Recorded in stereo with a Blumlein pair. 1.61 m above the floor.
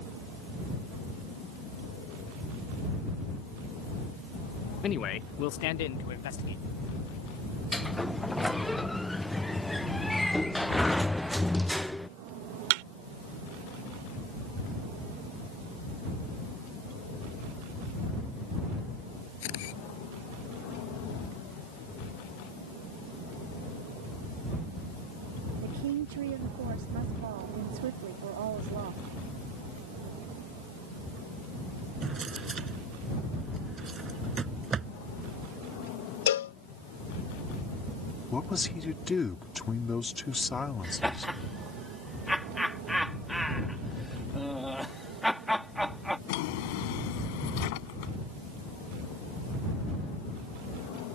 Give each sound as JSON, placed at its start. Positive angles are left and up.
{"t": 4.8, "sound": "a man speaking", "azimuth_deg": 25}
{"t": 7.7, "sound": "a sliding door", "azimuth_deg": 5}
{"t": 12.7, "sound": "a thud", "azimuth_deg": -45}
{"t": 19.4, "sound": "a camera shutter", "azimuth_deg": 50}
{"t": 25.6, "sound": "a woman speaking", "azimuth_deg": -60}
{"t": 32.0, "sound": "a drawer", "azimuth_deg": -20}
{"t": 36.3, "sound": "a cowbell", "azimuth_deg": 60}
{"t": 38.3, "sound": "a man speaking", "azimuth_deg": 15}
{"t": 40.8, "sound": "laughter", "azimuth_deg": 0}
{"t": 46.3, "sound": "a drawer", "azimuth_deg": 50}